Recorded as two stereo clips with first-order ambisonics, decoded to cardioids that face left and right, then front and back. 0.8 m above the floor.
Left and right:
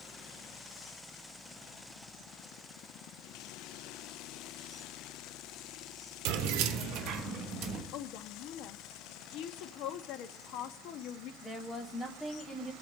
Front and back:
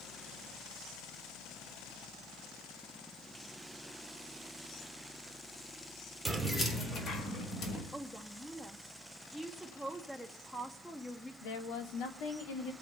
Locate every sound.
6.2 s keys jangling: 90° right, 1.2 m; by 7.8 s 30° right, 2.5 m
7.9 s a woman speaking: 90° left, 1.1 m
11.4 s a woman speaking: 5° left, 2.0 m